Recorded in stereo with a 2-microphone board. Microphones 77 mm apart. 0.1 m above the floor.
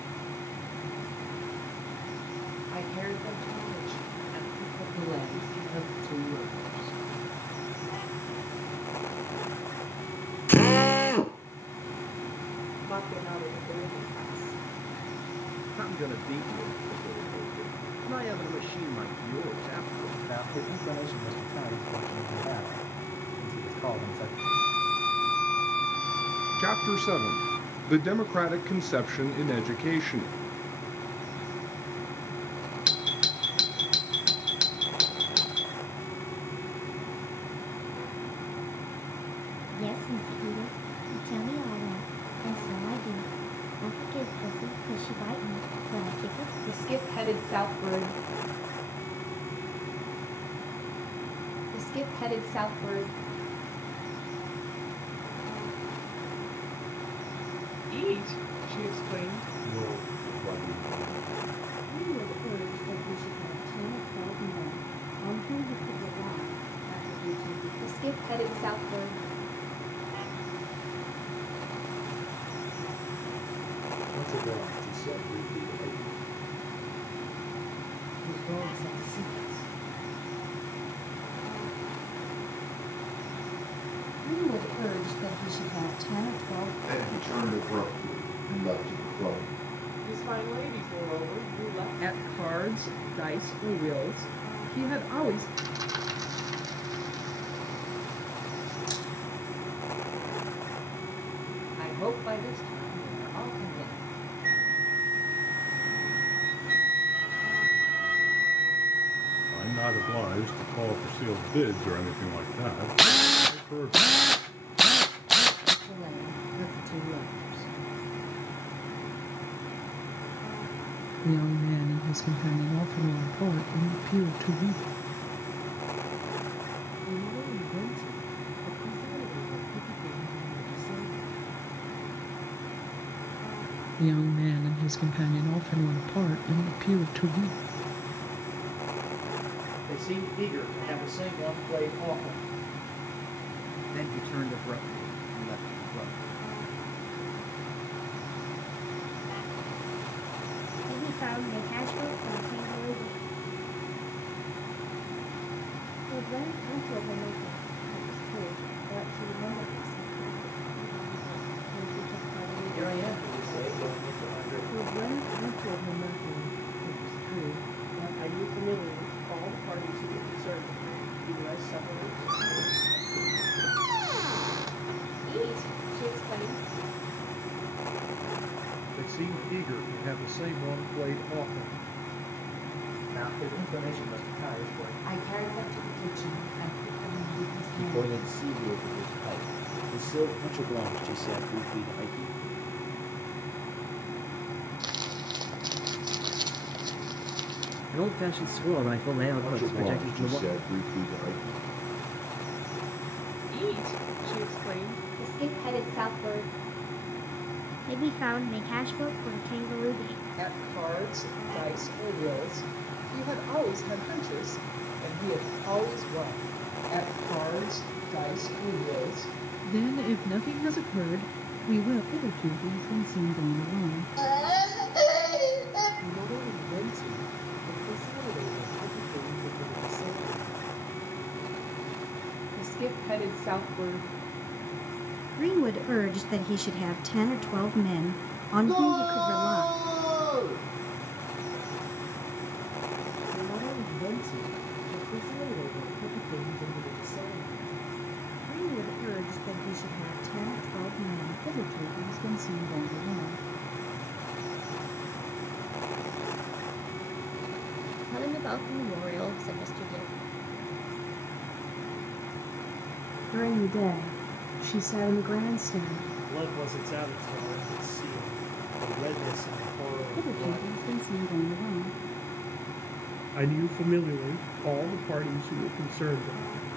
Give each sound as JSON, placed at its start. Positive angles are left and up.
{"t": 2.7, "sound": "a woman speaking", "side_deg": 0, "distance_m": 8.5}
{"t": 4.9, "sound": "a woman speaking", "side_deg": -30, "distance_m": 8.0}
{"t": 10.5, "sound": "a drill", "side_deg": 30, "distance_m": 1.0}
{"t": 12.9, "sound": "a woman speaking", "side_deg": 25, "distance_m": 7.5}
{"t": 15.8, "sound": "a man speaking", "side_deg": -25, "distance_m": 1.6}
{"t": 20.3, "sound": "a man speaking", "side_deg": 65, "distance_m": 3.0}
{"t": 24.4, "sound": "a violin", "side_deg": 15, "distance_m": 0.7}
{"t": 26.6, "sound": "a man speaking", "side_deg": 0, "distance_m": 1.5}
{"t": 32.9, "sound": "a doorbell", "side_deg": -15, "distance_m": 1.8}
{"t": 39.7, "sound": "a woman speaking", "side_deg": 20, "distance_m": 3.0}
{"t": 46.7, "sound": "a woman speaking", "side_deg": -15, "distance_m": 8.5}
{"t": 51.7, "sound": "a woman speaking", "side_deg": 0, "distance_m": 4.5}
{"t": 57.9, "sound": "a woman speaking", "side_deg": 15, "distance_m": 2.0}
{"t": 59.6, "sound": "a man speaking", "side_deg": -65, "distance_m": 5.0}
{"t": 61.9, "sound": "a woman speaking", "side_deg": 40, "distance_m": 2.5}
{"t": 67.8, "sound": "a woman speaking", "side_deg": -40, "distance_m": 4.0}
{"t": 74.1, "sound": "a man speaking", "side_deg": 45, "distance_m": 5.0}
{"t": 78.2, "sound": "a woman speaking", "side_deg": 15, "distance_m": 7.5}
{"t": 84.2, "sound": "a woman speaking", "side_deg": 65, "distance_m": 3.0}
{"t": 86.8, "sound": "a man speaking", "side_deg": -10, "distance_m": 8.5}
{"t": 90.0, "sound": "a woman speaking", "side_deg": -60, "distance_m": 6.5}
{"t": 92.0, "sound": "a woman speaking", "side_deg": -20, "distance_m": 1.1}
{"t": 95.6, "sound": "a dropped coin", "side_deg": -55, "distance_m": 1.0}
{"t": 98.9, "sound": "a camera shutter", "side_deg": 70, "distance_m": 3.5}
{"t": 101.8, "sound": "a man speaking", "side_deg": -10, "distance_m": 4.0}
{"t": 104.4, "sound": "a flute", "side_deg": -30, "distance_m": 1.1}
{"t": 109.5, "sound": "a man speaking", "side_deg": 30, "distance_m": 1.9}
{"t": 113.0, "sound": "a drill", "side_deg": 0, "distance_m": 1.4}
{"t": 115.8, "sound": "a woman speaking", "side_deg": -40, "distance_m": 2.0}
{"t": 121.2, "sound": "a woman speaking", "side_deg": 45, "distance_m": 2.0}
{"t": 127.1, "sound": "a woman speaking", "side_deg": -15, "distance_m": 1.5}
{"t": 134.0, "sound": "a woman speaking", "side_deg": 5, "distance_m": 1.3}
{"t": 139.9, "sound": "a man speaking", "side_deg": -10, "distance_m": 8.5}
{"t": 143.9, "sound": "a man speaking", "side_deg": 20, "distance_m": 1.2}
{"t": 150.9, "sound": "a man speaking", "side_deg": 40, "distance_m": 2.5}
{"t": 156.1, "sound": "a woman speaking", "side_deg": 35, "distance_m": 2.5}
{"t": 162.7, "sound": "a man speaking", "side_deg": 15, "distance_m": 9.5}
{"t": 164.7, "sound": "a woman speaking", "side_deg": -20, "distance_m": 1.5}
{"t": 168.2, "sound": "a man speaking", "side_deg": -50, "distance_m": 4.0}
{"t": 172.0, "sound": "a squeak", "side_deg": -55, "distance_m": 0.7}
{"t": 175.2, "sound": "a woman speaking", "side_deg": -35, "distance_m": 7.0}
{"t": 179.0, "sound": "a man speaking", "side_deg": -30, "distance_m": 1.4}
{"t": 183.1, "sound": "a man speaking", "side_deg": -40, "distance_m": 7.0}
{"t": 185.1, "sound": "a woman speaking", "side_deg": 40, "distance_m": 6.5}
{"t": 187.8, "sound": "a man speaking", "side_deg": -30, "distance_m": 3.5}
{"t": 190.4, "sound": "a man speaking", "side_deg": -5, "distance_m": 1.8}
{"t": 194.8, "sound": "crumpling", "side_deg": -75, "distance_m": 0.7}
{"t": 197.9, "sound": "a man speaking", "side_deg": -25, "distance_m": 1.5}
{"t": 199.4, "sound": "a man speaking", "side_deg": -30, "distance_m": 7.0}
{"t": 203.5, "sound": "a woman speaking", "side_deg": 15, "distance_m": 1.4}
{"t": 205.2, "sound": "a woman speaking", "side_deg": -30, "distance_m": 8.5}
{"t": 207.9, "sound": "a man speaking", "side_deg": -20, "distance_m": 1.1}
{"t": 210.4, "sound": "a woman speaking", "side_deg": -55, "distance_m": 4.5}
{"t": 216.9, "sound": "a woman speaking", "side_deg": 70, "distance_m": 5.5}
{"t": 219.7, "sound": "a woman speaking", "side_deg": 15, "distance_m": 1.4}
{"t": 222.1, "sound": "a woman speaking", "side_deg": 20, "distance_m": 1.3}
{"t": 224.2, "sound": "a baby crying", "side_deg": 70, "distance_m": 3.5}
{"t": 226.0, "sound": "a woman speaking", "side_deg": -45, "distance_m": 3.5}
{"t": 232.6, "sound": "a woman speaking", "side_deg": -35, "distance_m": 4.5}
{"t": 235.4, "sound": "a woman speaking", "side_deg": -5, "distance_m": 1.1}
{"t": 238.7, "sound": "a shout", "side_deg": -65, "distance_m": 3.5}
{"t": 243.3, "sound": "a woman speaking", "side_deg": 30, "distance_m": 4.5}
{"t": 248.5, "sound": "a woman speaking", "side_deg": 35, "distance_m": 1.7}
{"t": 251.4, "sound": "a woman speaking", "side_deg": -50, "distance_m": 3.0}
{"t": 258.1, "sound": "a woman speaking", "side_deg": -5, "distance_m": 1.4}
{"t": 263.3, "sound": "a woman speaking", "side_deg": 35, "distance_m": 1.9}
{"t": 266.3, "sound": "a man speaking", "side_deg": -30, "distance_m": 2.5}
{"t": 270.2, "sound": "a woman speaking", "side_deg": 25, "distance_m": 1.3}
{"t": 273.4, "sound": "a man speaking", "side_deg": -25, "distance_m": 1.7}